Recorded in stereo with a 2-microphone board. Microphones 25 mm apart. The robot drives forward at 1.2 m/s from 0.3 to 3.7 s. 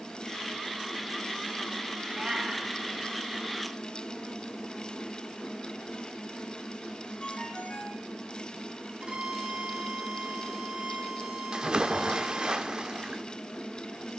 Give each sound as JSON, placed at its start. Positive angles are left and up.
{"t": 2.1, "sound": "a cat meowing", "side_deg": -25, "distance_m": 4.0}
{"t": 7.2, "sound": "a ringtone", "side_deg": 40, "distance_m": 5.0}
{"t": 9.0, "sound": "a violin", "side_deg": -40, "distance_m": 2.0}
{"t": 11.5, "sound": "a splash", "side_deg": -35, "distance_m": 0.8}